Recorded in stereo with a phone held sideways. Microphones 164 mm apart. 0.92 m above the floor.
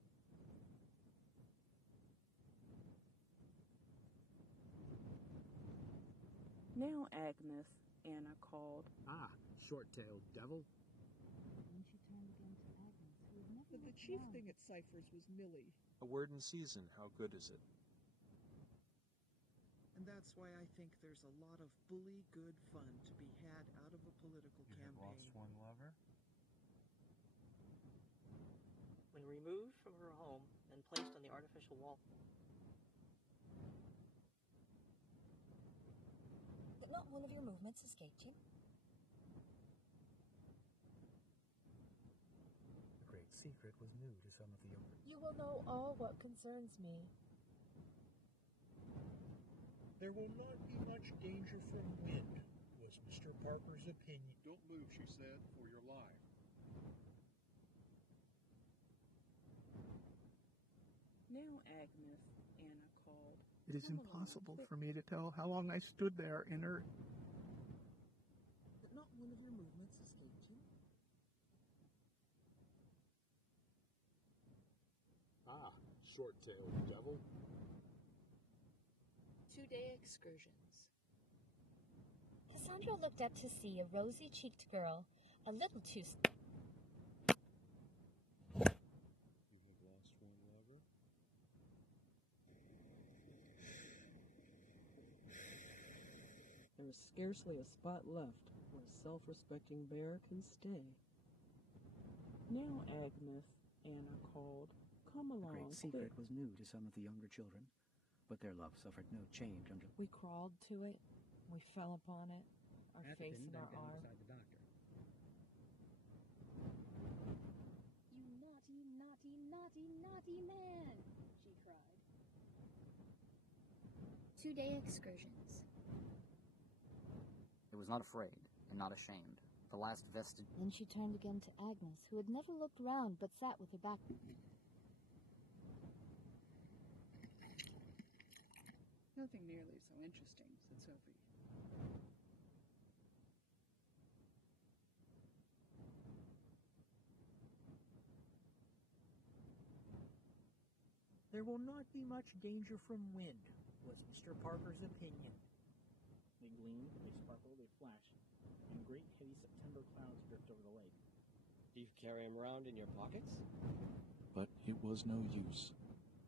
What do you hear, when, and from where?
6.8 s a woman speaking: 15° right (ahead or behind)
9.1 s a man speaking: 15° left (ahead or behind)
11.7 s a woman speaking: 65° left (ahead or behind)
13.7 s a woman speaking: 55° left (ahead or behind)
16.0 s a man speaking: 25° right (ahead or behind)
19.9 s a woman speaking: 5° left (ahead or behind)
24.7 s a man speaking: 15° left (ahead or behind)
29.1 s a man speaking: 5° left (ahead or behind)
31.0 s a snare drum: centre (ahead or behind)
36.8 s a woman speaking: 35° right (ahead or behind)
43.0 s a man speaking: 15° left (ahead or behind)
45.0 s a woman speaking: 30° right (ahead or behind)
50.0 s a man speaking: 75° right (ahead or behind)
54.4 s a man speaking: 70° right (ahead or behind)
61.3 s a woman speaking: 70° left (ahead or behind)
63.7 s a man speaking: 20° right (ahead or behind)
68.8 s a woman speaking: 25° left (ahead or behind)
75.5 s a man speaking: 25° left (ahead or behind)
79.5 s a woman speaking: 65° left (ahead or behind)
82.5 s a woman speaking: 45° right (ahead or behind)
86.2 s a clap: 5° left (ahead or behind)
89.5 s a man speaking: 40° left (ahead or behind)
92.5 s breathing: 50° left (ahead or behind)
96.8 s a woman speaking: 35° left (ahead or behind)
102.5 s a woman speaking: 35° left (ahead or behind)
105.4 s a man speaking: 5° left (ahead or behind)
110.0 s a woman speaking: 40° left (ahead or behind)
113.0 s a man speaking: 75° left (ahead or behind)
118.1 s a woman speaking: 55° right (ahead or behind)
124.4 s a woman speaking: 75° right (ahead or behind)
127.7 s a man speaking: 20° left (ahead or behind)
130.6 s a woman speaking: 35° left (ahead or behind)
134.1 s chewing: 70° left (ahead or behind)
139.2 s a woman speaking: 75° right (ahead or behind)
151.3 s a man speaking: 15° left (ahead or behind)
156.4 s a man speaking: 35° right (ahead or behind)
161.8 s a man speaking: 45° right (ahead or behind)
164.3 s a man speaking: 35° right (ahead or behind)